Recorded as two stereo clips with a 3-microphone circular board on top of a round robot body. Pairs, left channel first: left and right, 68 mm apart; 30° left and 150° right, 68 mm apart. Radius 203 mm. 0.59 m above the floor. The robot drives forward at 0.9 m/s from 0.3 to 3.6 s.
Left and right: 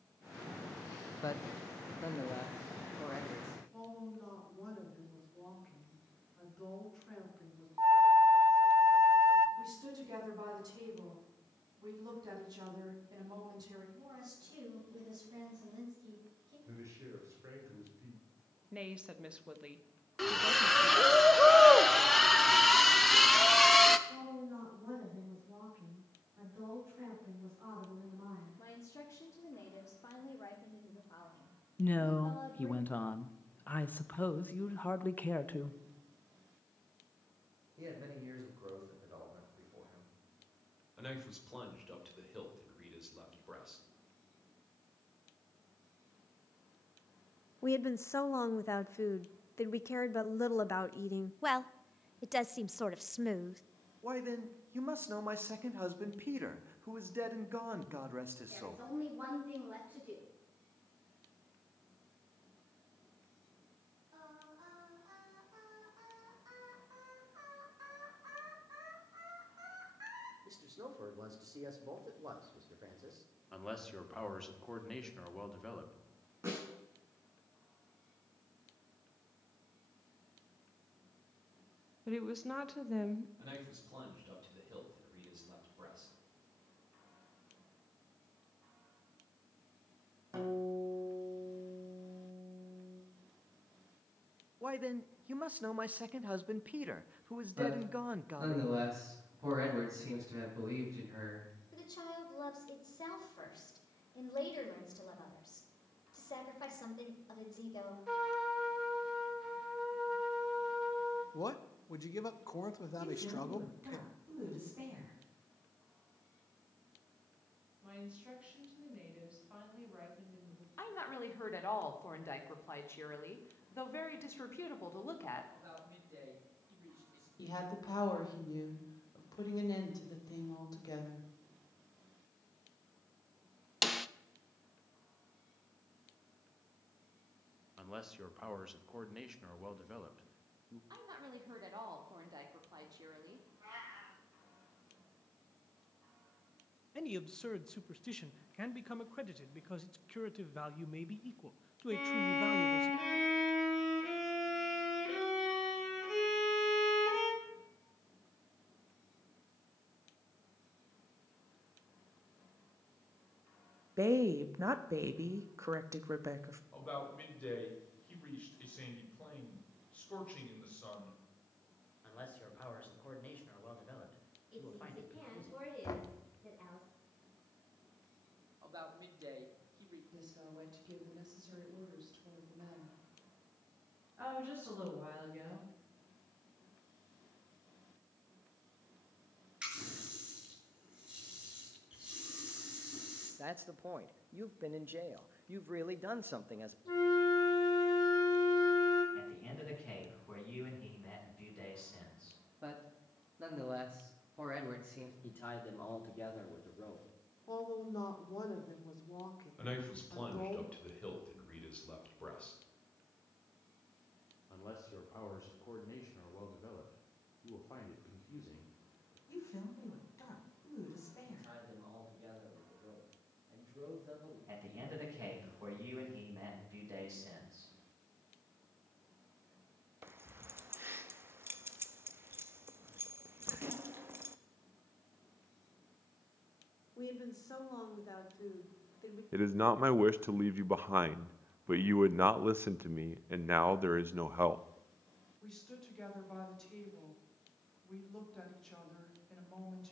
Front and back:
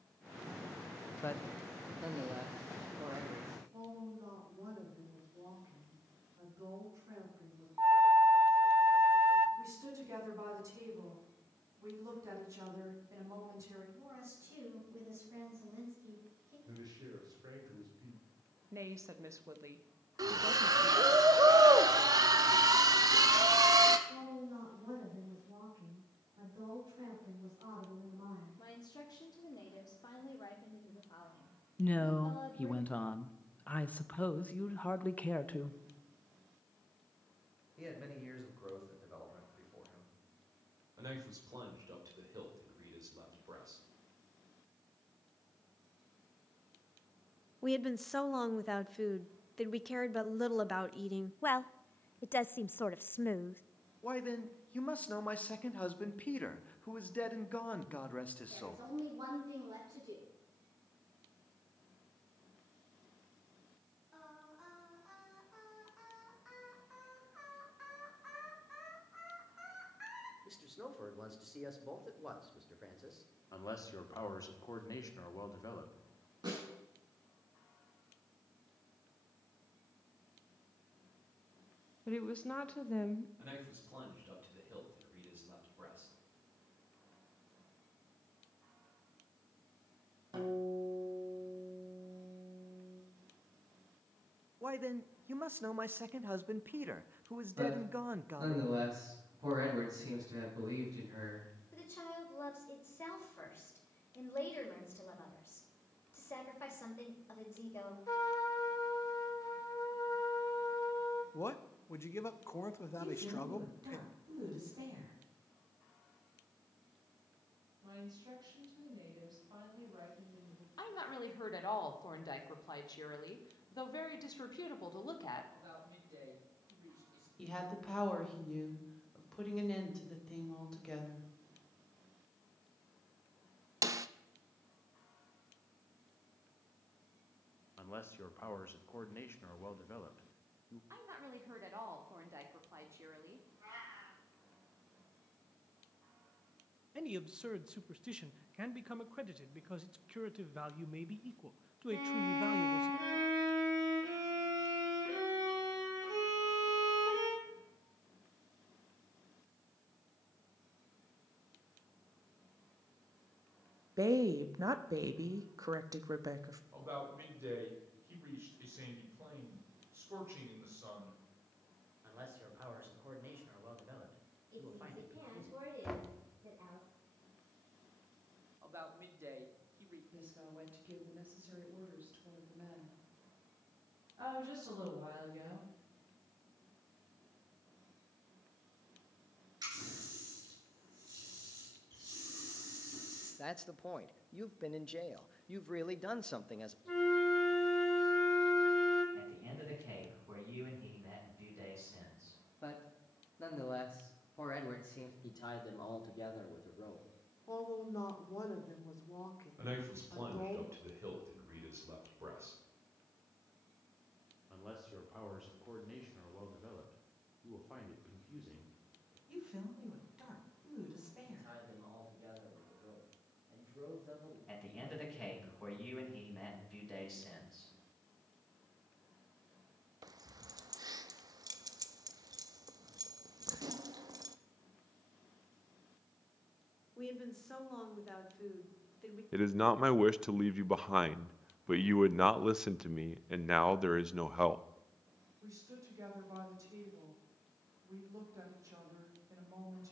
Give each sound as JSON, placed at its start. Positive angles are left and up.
{"t": 1.2, "sound": "a man speaking", "azimuth_deg": 75, "distance_m": 0.7}
{"t": 3.7, "sound": "a woman speaking", "azimuth_deg": 175, "distance_m": 7.5}
{"t": 7.8, "sound": "a flute", "azimuth_deg": -105, "distance_m": 1.0}
{"t": 9.6, "sound": "a woman speaking", "azimuth_deg": -110, "distance_m": 6.0}
{"t": 13.9, "sound": "a woman speaking", "azimuth_deg": -95, "distance_m": 7.0}
{"t": 16.7, "sound": "a man speaking", "azimuth_deg": -130, "distance_m": 4.0}
{"t": 18.7, "sound": "a woman speaking", "azimuth_deg": -160, "distance_m": 1.6}
{"t": 20.2, "sound": "a splash", "azimuth_deg": 180, "distance_m": 0.6}
{"t": 24.1, "sound": "a woman speaking", "azimuth_deg": -140, "distance_m": 9.0}
{"t": 28.6, "sound": "a woman speaking", "azimuth_deg": 55, "distance_m": 2.0}
{"t": 31.8, "sound": "a man speaking", "azimuth_deg": 70, "distance_m": 1.3}
{"t": 37.8, "sound": "a man speaking", "azimuth_deg": -65, "distance_m": 4.5}
{"t": 41.0, "sound": "a man speaking", "azimuth_deg": -175, "distance_m": 4.0}
{"t": 47.6, "sound": "a woman speaking", "azimuth_deg": 120, "distance_m": 0.7}
{"t": 51.4, "sound": "a woman speaking", "azimuth_deg": -5, "distance_m": 0.6}
{"t": 54.0, "sound": "a man speaking", "azimuth_deg": -35, "distance_m": 1.4}
{"t": 58.5, "sound": "a woman speaking", "azimuth_deg": -155, "distance_m": 9.5}
{"t": 64.1, "sound": "singing", "azimuth_deg": -65, "distance_m": 3.5}
{"t": 70.5, "sound": "a man speaking", "azimuth_deg": -65, "distance_m": 3.0}
{"t": 73.5, "sound": "a man speaking", "azimuth_deg": 5, "distance_m": 2.0}
{"t": 76.4, "sound": "a snare drum", "azimuth_deg": -140, "distance_m": 7.5}
{"t": 82.1, "sound": "a woman speaking", "azimuth_deg": -5, "distance_m": 1.2}
{"t": 83.4, "sound": "a man speaking", "azimuth_deg": -90, "distance_m": 6.0}
{"t": 90.3, "sound": "a guitar", "azimuth_deg": -135, "distance_m": 4.0}
{"t": 94.6, "sound": "a man speaking", "azimuth_deg": -135, "distance_m": 0.9}
{"t": 97.6, "sound": "a man speaking", "azimuth_deg": -125, "distance_m": 9.0}
{"t": 101.7, "sound": "a woman speaking", "azimuth_deg": 90, "distance_m": 4.0}
{"t": 108.1, "sound": "a trumpet", "azimuth_deg": -5, "distance_m": 2.0}
{"t": 111.3, "sound": "a man speaking", "azimuth_deg": 75, "distance_m": 1.2}
{"t": 113.0, "sound": "a woman speaking", "azimuth_deg": -145, "distance_m": 8.0}
{"t": 117.8, "sound": "a woman speaking", "azimuth_deg": -165, "distance_m": 5.5}
{"t": 120.8, "sound": "a woman speaking", "azimuth_deg": 40, "distance_m": 2.0}
{"t": 125.5, "sound": "a man speaking", "azimuth_deg": -135, "distance_m": 9.0}
{"t": 127.4, "sound": "a woman speaking", "azimuth_deg": 110, "distance_m": 3.5}
{"t": 133.8, "sound": "a snare drum", "azimuth_deg": 180, "distance_m": 0.8}
{"t": 137.8, "sound": "a man speaking", "azimuth_deg": -10, "distance_m": 1.6}
{"t": 140.9, "sound": "a woman speaking", "azimuth_deg": -100, "distance_m": 1.8}
{"t": 143.6, "sound": "a cat meowing", "azimuth_deg": -115, "distance_m": 9.0}
{"t": 146.9, "sound": "a man speaking", "azimuth_deg": 155, "distance_m": 1.0}
{"t": 151.9, "sound": "a violin", "azimuth_deg": -175, "distance_m": 3.0}
{"t": 164.0, "sound": "a woman speaking", "azimuth_deg": -130, "distance_m": 1.3}
{"t": 166.7, "sound": "a man speaking", "azimuth_deg": 160, "distance_m": 4.0}
{"t": 172.0, "sound": "a man speaking", "azimuth_deg": 155, "distance_m": 4.0}
{"t": 174.5, "sound": "a woman speaking", "azimuth_deg": -170, "distance_m": 10.0}
{"t": 175.8, "sound": "knocking", "azimuth_deg": 120, "distance_m": 1.7}
{"t": 178.6, "sound": "a man speaking", "azimuth_deg": -100, "distance_m": 2.5}
{"t": 180.1, "sound": "a woman speaking", "azimuth_deg": -85, "distance_m": 4.5}
{"t": 184.2, "sound": "a woman speaking", "azimuth_deg": -150, "distance_m": 9.5}
{"t": 189.6, "sound": "a running tap", "azimuth_deg": -165, "distance_m": 7.5}
{"t": 193.4, "sound": "a man speaking", "azimuth_deg": -45, "distance_m": 1.0}
{"t": 196.8, "sound": "a flute", "azimuth_deg": 115, "distance_m": 3.0}
{"t": 199.1, "sound": "a man speaking", "azimuth_deg": 165, "distance_m": 7.5}
{"t": 202.6, "sound": "a man speaking", "azimuth_deg": -30, "distance_m": 2.0}
{"t": 205.2, "sound": "a man speaking", "azimuth_deg": 30, "distance_m": 2.5}
{"t": 207.5, "sound": "a woman speaking", "azimuth_deg": 70, "distance_m": 2.5}
{"t": 209.6, "sound": "a man speaking", "azimuth_deg": 160, "distance_m": 4.0}
{"t": 214.5, "sound": "a man speaking", "azimuth_deg": 125, "distance_m": 2.0}
{"t": 219.3, "sound": "a woman speaking", "azimuth_deg": 135, "distance_m": 5.5}
{"t": 221.2, "sound": "a man speaking", "azimuth_deg": -110, "distance_m": 7.5}
{"t": 224.5, "sound": "a man speaking", "azimuth_deg": -55, "distance_m": 6.0}
{"t": 230.0, "sound": "keys jangling", "azimuth_deg": -145, "distance_m": 0.9}
{"t": 237.0, "sound": "a woman speaking", "azimuth_deg": 115, "distance_m": 2.5}
{"t": 239.3, "sound": "a man speaking", "azimuth_deg": -75, "distance_m": 0.8}
{"t": 245.4, "sound": "a woman speaking", "azimuth_deg": 175, "distance_m": 4.5}